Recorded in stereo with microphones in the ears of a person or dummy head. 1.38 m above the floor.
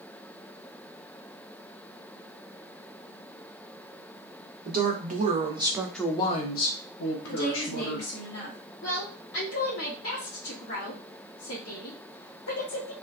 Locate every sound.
4.7 s a woman speaking: 50° right (ahead or behind), 1.0 m; by 8.1 s 80° left, 1.3 m
7.3 s a woman speaking: 50° left (ahead or behind), 1.8 m
8.8 s a woman speaking: 60° left (ahead or behind), 1.7 m